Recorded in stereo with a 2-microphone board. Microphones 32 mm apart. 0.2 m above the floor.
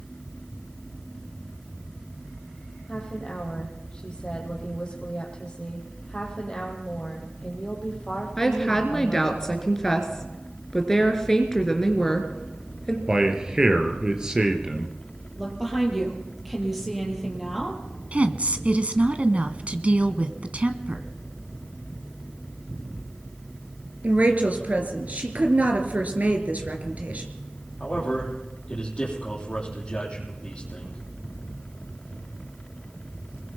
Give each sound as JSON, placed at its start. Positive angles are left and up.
{"t": 2.9, "sound": "a woman speaking", "side_deg": 30, "distance_m": 6.0}
{"t": 8.4, "sound": "a woman speaking", "side_deg": 20, "distance_m": 3.5}
{"t": 13.1, "sound": "a man speaking", "side_deg": -20, "distance_m": 3.0}
{"t": 15.4, "sound": "a woman speaking", "side_deg": 0, "distance_m": 5.5}
{"t": 18.1, "sound": "a woman speaking", "side_deg": -45, "distance_m": 1.5}
{"t": 24.0, "sound": "a woman speaking", "side_deg": -50, "distance_m": 3.5}
{"t": 27.8, "sound": "a man speaking", "side_deg": 35, "distance_m": 7.0}